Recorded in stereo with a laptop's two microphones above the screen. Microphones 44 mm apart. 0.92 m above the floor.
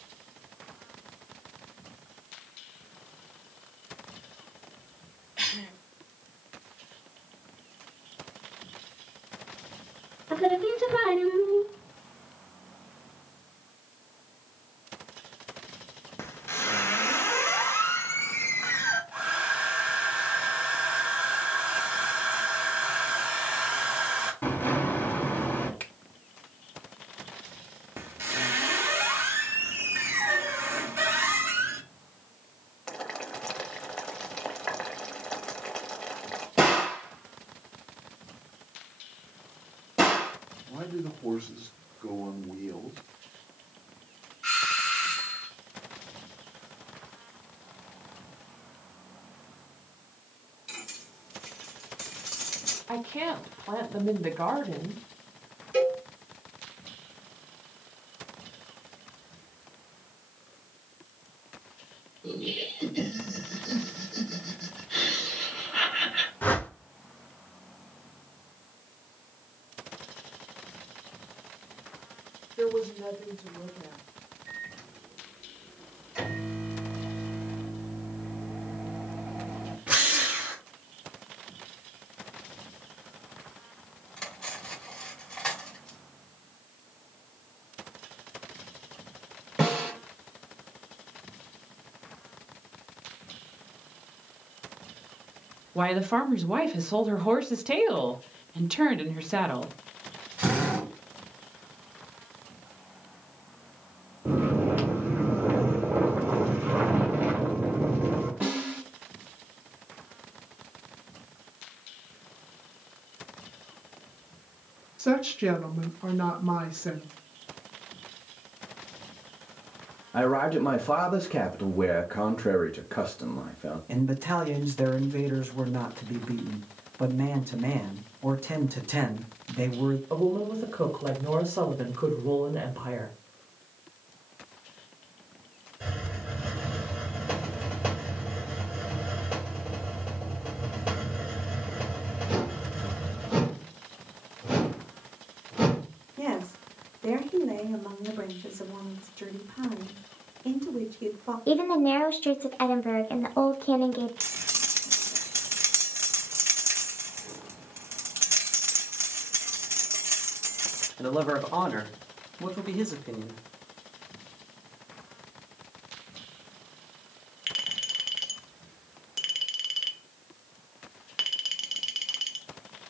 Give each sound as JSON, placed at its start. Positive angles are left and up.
{"t": 5.4, "sound": "a cough", "side_deg": -10, "distance_m": 1.8}
{"t": 10.3, "sound": "singing", "side_deg": -20, "distance_m": 0.5}
{"t": 16.2, "sound": "a squeak", "side_deg": 75, "distance_m": 0.5}
{"t": 19.1, "sound": "a hair dryer", "side_deg": -30, "distance_m": 1.5}
{"t": 24.4, "sound": "an explosion", "side_deg": 50, "distance_m": 1.5}
{"t": 25.8, "sound": "a finger snap", "side_deg": 40, "distance_m": 1.0}
{"t": 28.0, "sound": "a squeak", "side_deg": -70, "distance_m": 0.8}
{"t": 32.9, "sound": "boiling", "side_deg": 15, "distance_m": 0.7}
{"t": 36.6, "sound": "a gunshot", "side_deg": -5, "distance_m": 3.5}
{"t": 40.6, "sound": "a man speaking", "side_deg": -20, "distance_m": 3.0}
{"t": 44.4, "sound": "a doorbell", "side_deg": 0, "distance_m": 2.5}
{"t": 50.7, "sound": "cutlery clinking", "side_deg": -5, "distance_m": 1.6}
{"t": 52.9, "sound": "a woman speaking", "side_deg": -60, "distance_m": 1.4}
{"t": 55.7, "sound": "a cowbell", "side_deg": -40, "distance_m": 3.5}
{"t": 62.2, "sound": "laughter", "side_deg": 0, "distance_m": 2.5}
{"t": 66.4, "sound": "a whoosh", "side_deg": 40, "distance_m": 0.9}
{"t": 72.6, "sound": "a woman speaking", "side_deg": -25, "distance_m": 1.2}
{"t": 74.5, "sound": "a microwave", "side_deg": -20, "distance_m": 3.5}
{"t": 79.9, "sound": "a drill", "side_deg": -30, "distance_m": 1.7}
{"t": 84.2, "sound": "cutlery clinking", "side_deg": 15, "distance_m": 1.2}
{"t": 89.6, "sound": "a snare drum", "side_deg": -15, "distance_m": 3.0}
{"t": 95.8, "sound": "a woman speaking", "side_deg": -15, "distance_m": 0.6}
{"t": 100.4, "sound": "a drill", "side_deg": -40, "distance_m": 3.0}
{"t": 104.2, "sound": "snoring", "side_deg": -50, "distance_m": 1.6}
{"t": 108.4, "sound": "a snare drum", "side_deg": -35, "distance_m": 3.0}
{"t": 115.0, "sound": "a woman speaking", "side_deg": -20, "distance_m": 0.8}
{"t": 120.1, "sound": "a man speaking", "side_deg": 15, "distance_m": 0.6}
{"t": 123.9, "sound": "a man speaking", "side_deg": -55, "distance_m": 1.3}
{"t": 130.1, "sound": "a woman speaking", "side_deg": -60, "distance_m": 1.2}
{"t": 135.8, "sound": "a hiss", "side_deg": -25, "distance_m": 3.5}
{"t": 142.3, "sound": "a whoosh", "side_deg": -15, "distance_m": 2.5}
{"t": 146.2, "sound": "a woman speaking", "side_deg": -50, "distance_m": 1.5}
{"t": 151.5, "sound": "a woman speaking", "side_deg": 45, "distance_m": 0.6}
{"t": 154.2, "sound": "cutlery clinking", "side_deg": -75, "distance_m": 0.5}
{"t": 161.0, "sound": "a man speaking", "side_deg": -20, "distance_m": 1.1}
{"t": 167.5, "sound": "a clink", "side_deg": -10, "distance_m": 0.5}